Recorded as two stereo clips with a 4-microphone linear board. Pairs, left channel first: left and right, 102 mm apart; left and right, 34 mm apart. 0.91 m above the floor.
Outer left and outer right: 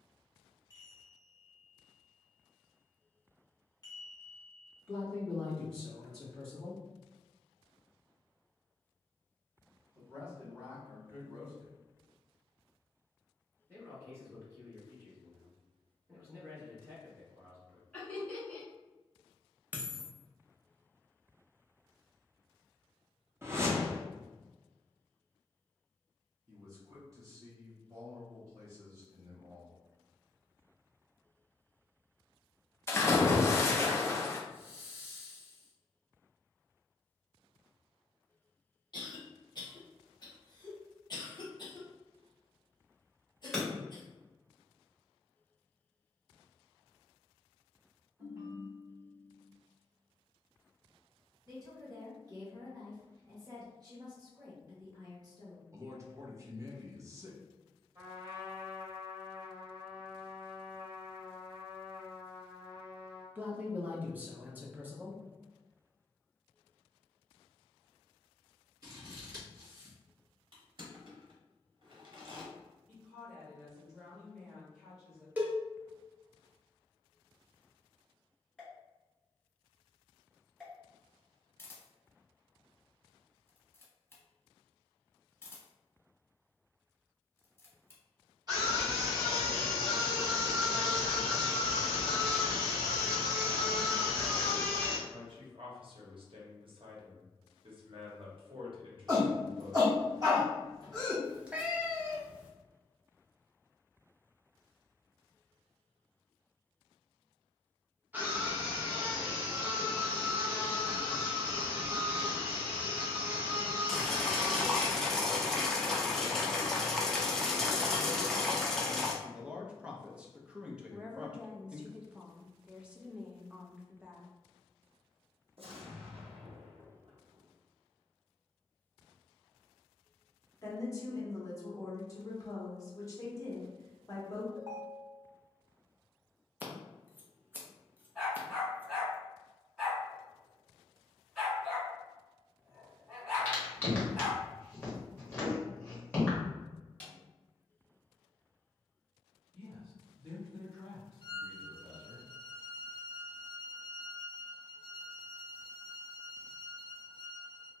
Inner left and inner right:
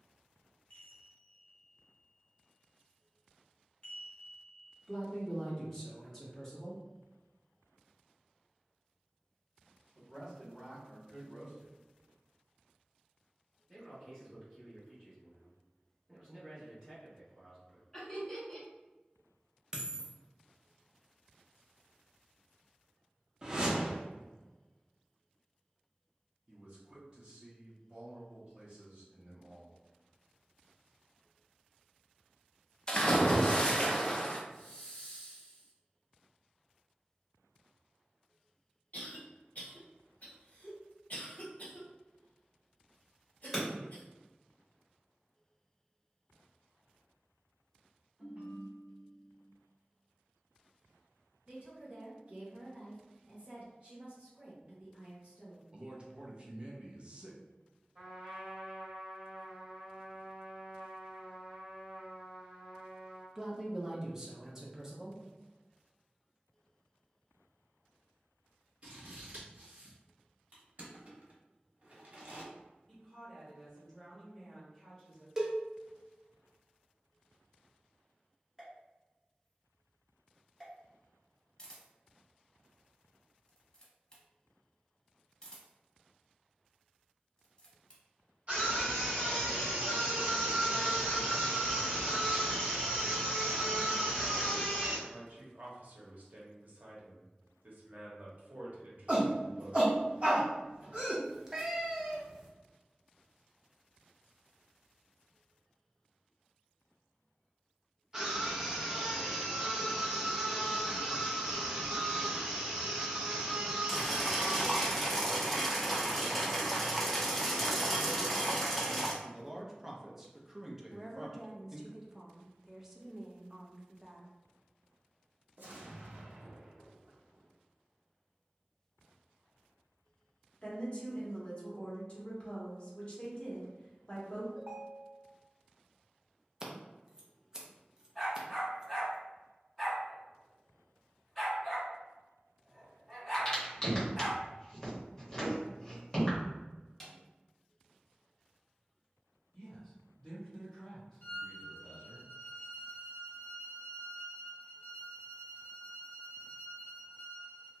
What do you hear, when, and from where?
0.7 s a chime: 40° left (ahead or behind), 0.9 m
4.9 s a man speaking: 5° left (ahead or behind), 1.7 m
9.9 s a man speaking: 10° right (ahead or behind), 2.0 m
13.7 s a man speaking: 25° right (ahead or behind), 1.6 m
17.9 s laughter: 15° left (ahead or behind), 0.9 m
19.7 s a dropped coin: 15° right (ahead or behind), 0.5 m
23.4 s a whoosh: 25° right (ahead or behind), 0.5 m
26.5 s a man speaking: 30° right (ahead or behind), 0.8 m
32.9 s a splash: 25° left (ahead or behind), 0.5 m
34.5 s a hiss: 20° left (ahead or behind), 0.8 m
38.9 s a cough: 45° left (ahead or behind), 1.2 m
43.5 s breaking glass: 5° right (ahead or behind), 1.8 m
48.2 s a ringtone: 35° right (ahead or behind), 1.2 m
51.5 s a woman speaking: 40° right (ahead or behind), 1.2 m
55.7 s a man speaking: 30° right (ahead or behind), 0.5 m
58.0 s a trumpet: 25° right (ahead or behind), 1.4 m
63.4 s a man speaking: 15° right (ahead or behind), 0.5 m
68.8 s scissors: 40° right (ahead or behind), 1.4 m
70.5 s crushing: 50° right (ahead or behind), 1.0 m
72.9 s a woman speaking: 10° right (ahead or behind), 1.9 m
75.4 s a cowbell: 15° right (ahead or behind), 0.6 m
78.6 s a pop: centre (ahead or behind), 2.0 m
81.6 s a camera shutter: 25° left (ahead or behind), 0.8 m
88.5 s a scream: 40° right (ahead or behind), 1.8 m
95.1 s a man speaking: 55° right (ahead or behind), 0.8 m
99.1 s a shout: 40° right (ahead or behind), 1.9 m
101.2 s a cat meowing: 10° right (ahead or behind), 0.5 m
108.1 s a scream: 20° right (ahead or behind), 0.6 m
113.9 s boiling: 5° left (ahead or behind), 0.5 m
119.2 s a man speaking: 10° right (ahead or behind), 0.5 m
120.9 s a woman speaking: 10° right (ahead or behind), 0.5 m
125.6 s an explosion: 65° right (ahead or behind), 0.7 m
130.6 s a woman speaking: 30° left (ahead or behind), 1.0 m
134.6 s a ringtone: 45° right (ahead or behind), 1.9 m
136.6 s scissors: 20° right (ahead or behind), 0.5 m
138.2 s a dog barking: 5° right (ahead or behind), 1.9 m
143.3 s a crack: 15° left (ahead or behind), 1.2 m
147.0 s a snare drum: 15° left (ahead or behind), 0.7 m
149.5 s a man speaking: 5° left (ahead or behind), 1.7 m
151.2 s a violin: 60° left (ahead or behind), 0.5 m